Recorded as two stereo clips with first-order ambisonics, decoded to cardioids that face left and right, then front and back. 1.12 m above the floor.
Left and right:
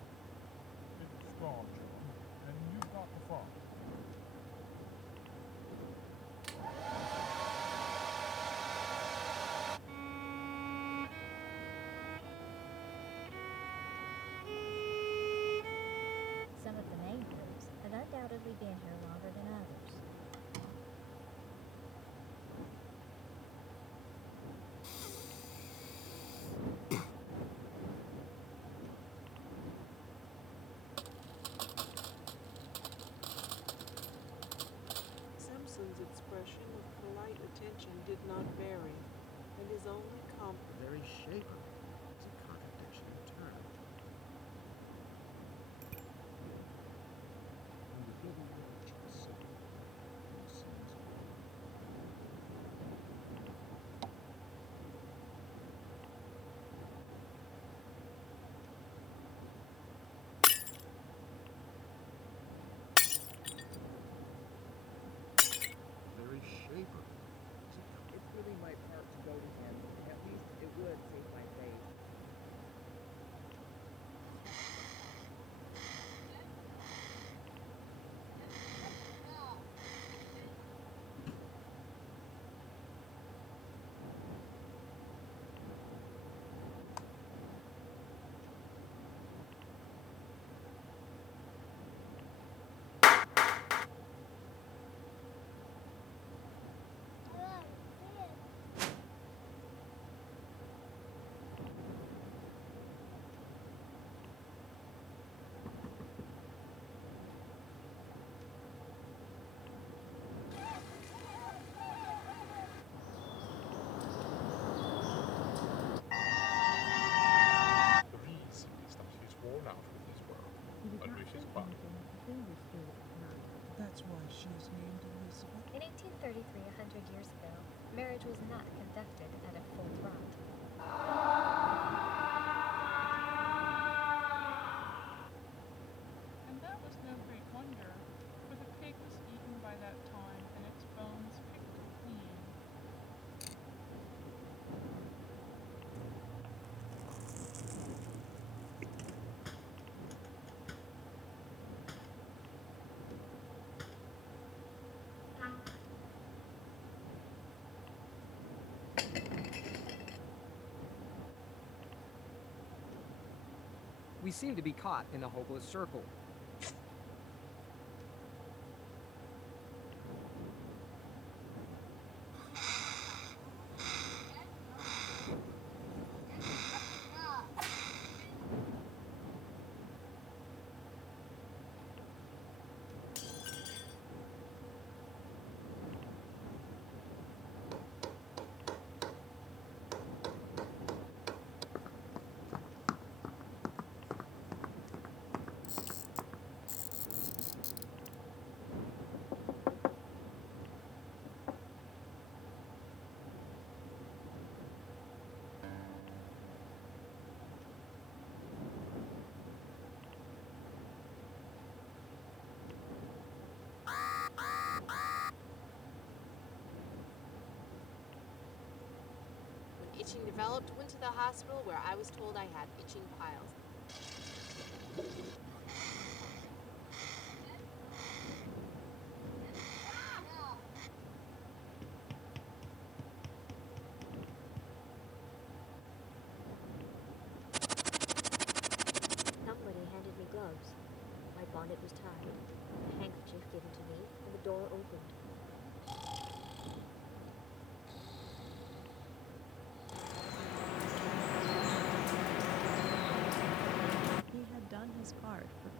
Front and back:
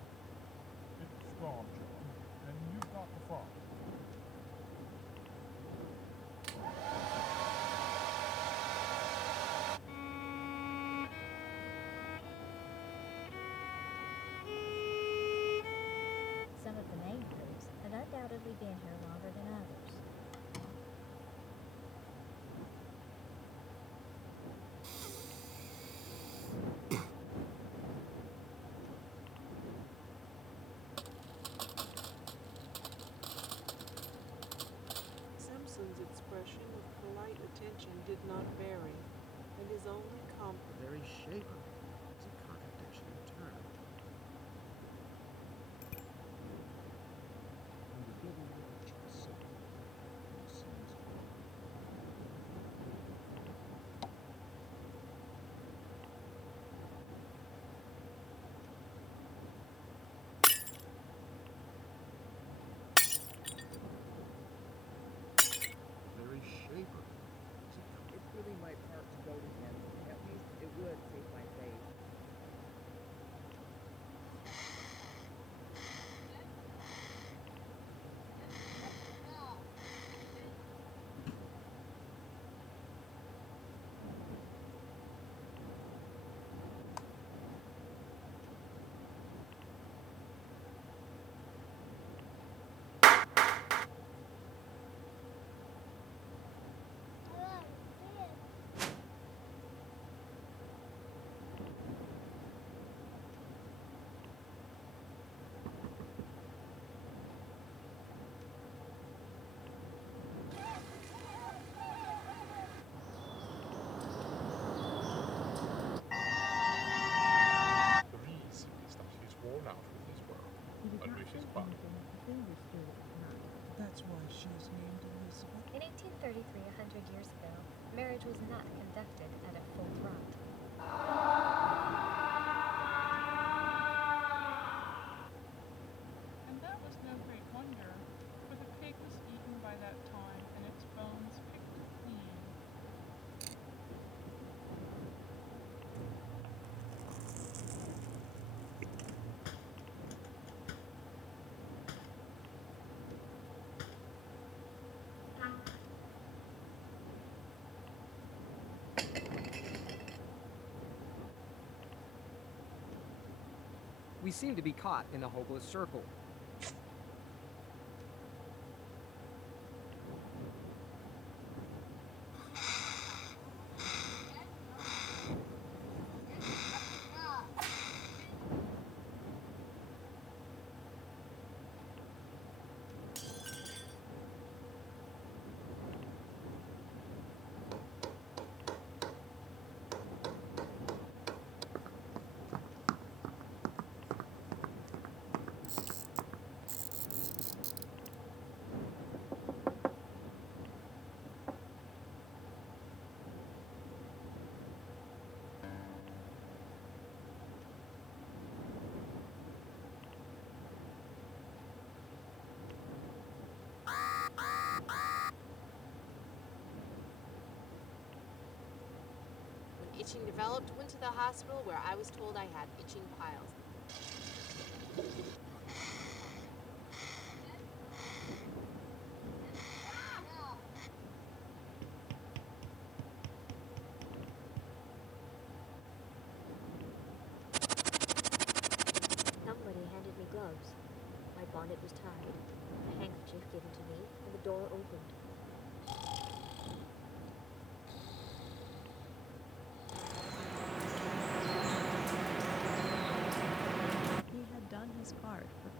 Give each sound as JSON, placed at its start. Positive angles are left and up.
{"t": 1.0, "sound": "a man speaking", "azimuth_deg": 75}
{"t": 2.8, "sound": "a clap", "azimuth_deg": 110}
{"t": 6.4, "sound": "a hair dryer", "azimuth_deg": -155}
{"t": 9.9, "sound": "a violin", "azimuth_deg": -40}
{"t": 16.6, "sound": "a woman speaking", "azimuth_deg": -60}
{"t": 20.3, "sound": "a door slam", "azimuth_deg": -75}
{"t": 24.8, "sound": "breathing", "azimuth_deg": 130}
{"t": 31.0, "sound": "a dropped coin", "azimuth_deg": -120}
{"t": 35.4, "sound": "a woman speaking", "azimuth_deg": 130}
{"t": 40.7, "sound": "a man speaking", "azimuth_deg": 100}
{"t": 45.8, "sound": "a bicycle bell", "azimuth_deg": -25}
{"t": 47.9, "sound": "a man speaking", "azimuth_deg": 60}
{"t": 54.0, "sound": "tapping", "azimuth_deg": -55}
{"t": 60.4, "sound": "breaking glass", "azimuth_deg": 80}
{"t": 66.0, "sound": "a man speaking", "azimuth_deg": -130}
{"t": 68.1, "sound": "a woman speaking", "azimuth_deg": 85}
{"t": 74.2, "sound": "a bird", "azimuth_deg": -75}
{"t": 81.2, "sound": "a drawer", "azimuth_deg": 40}
{"t": 87.0, "sound": "a clap", "azimuth_deg": 55}
{"t": 93.0, "sound": "a clap", "azimuth_deg": 140}
{"t": 97.2, "sound": "a child speaking", "azimuth_deg": 40}
{"t": 98.8, "sound": "a whoosh", "azimuth_deg": -115}
{"t": 105.7, "sound": "knocking", "azimuth_deg": 180}
{"t": 110.5, "sound": "a bird", "azimuth_deg": 130}
{"t": 112.9, "sound": "dripping", "azimuth_deg": 110}
{"t": 116.1, "sound": "a car horn", "azimuth_deg": 75}
{"t": 118.1, "sound": "a man speaking", "azimuth_deg": 130}
{"t": 120.8, "sound": "a woman speaking", "azimuth_deg": 20}
{"t": 123.8, "sound": "a woman speaking", "azimuth_deg": -150}
{"t": 125.7, "sound": "a woman speaking", "azimuth_deg": 145}
{"t": 130.8, "sound": "a scream", "azimuth_deg": 50}
{"t": 136.5, "sound": "a woman speaking", "azimuth_deg": 30}
{"t": 143.4, "sound": "a camera shutter", "azimuth_deg": 155}
{"t": 145.9, "sound": "chewing", "azimuth_deg": -155}
{"t": 149.4, "sound": "a door slam", "azimuth_deg": 10}
{"t": 155.4, "sound": "a trumpet", "azimuth_deg": 10}
{"t": 159.0, "sound": "breaking glass", "azimuth_deg": 115}
{"t": 164.2, "sound": "a man speaking", "azimuth_deg": 35}
{"t": 166.6, "sound": "tearing paper", "azimuth_deg": 130}
{"t": 172.3, "sound": "a bird", "azimuth_deg": -45}
{"t": 177.4, "sound": "a crack", "azimuth_deg": -150}
{"t": 183.2, "sound": "dishes clattering", "azimuth_deg": 95}
{"t": 187.7, "sound": "a thud", "azimuth_deg": -135}
{"t": 191.8, "sound": "running footsteps", "azimuth_deg": 135}
{"t": 195.6, "sound": "a camera shutter", "azimuth_deg": 135}
{"t": 199.1, "sound": "knocking", "azimuth_deg": 100}
{"t": 205.6, "sound": "a guitar", "azimuth_deg": -55}
{"t": 213.9, "sound": "an alarm", "azimuth_deg": 40}
{"t": 219.8, "sound": "a woman speaking", "azimuth_deg": 55}
{"t": 223.9, "sound": "a toilet flushing", "azimuth_deg": 175}
{"t": 225.5, "sound": "a bird", "azimuth_deg": -80}
{"t": 229.9, "sound": "a shout", "azimuth_deg": -55}
{"t": 231.8, "sound": "hammering", "azimuth_deg": 180}
{"t": 237.5, "sound": "typing on a keyboard", "azimuth_deg": -160}
{"t": 239.4, "sound": "a woman speaking", "azimuth_deg": 55}
{"t": 245.8, "sound": "snoring", "azimuth_deg": 10}
{"t": 249.9, "sound": "dripping", "azimuth_deg": 105}
{"t": 254.3, "sound": "a woman speaking", "azimuth_deg": -65}